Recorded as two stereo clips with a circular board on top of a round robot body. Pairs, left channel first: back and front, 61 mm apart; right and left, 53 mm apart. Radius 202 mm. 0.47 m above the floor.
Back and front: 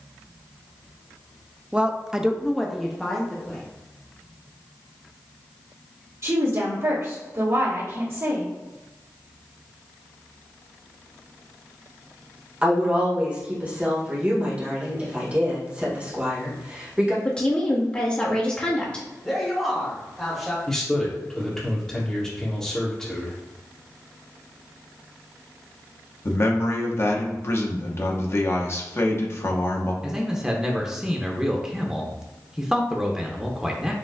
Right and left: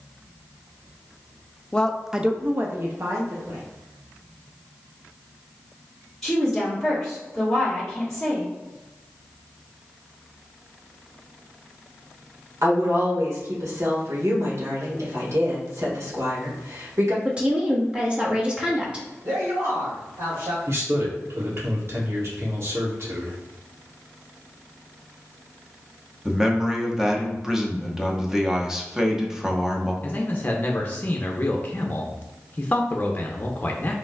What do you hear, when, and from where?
1.7 s a woman speaking: 50° right, 0.7 m; by 3.6 s 95° left, 1.2 m
6.2 s a woman speaking: straight ahead, 1.8 m
12.6 s a woman speaking: 70° left, 1.7 m
17.2 s a woman speaking: 125° left, 1.3 m
19.2 s a man speaking: 90° left, 1.9 m
20.7 s a man speaking: 100° left, 2.0 m
26.2 s a man speaking: 165° left, 1.1 m
30.0 s a man speaking: 70° right, 0.9 m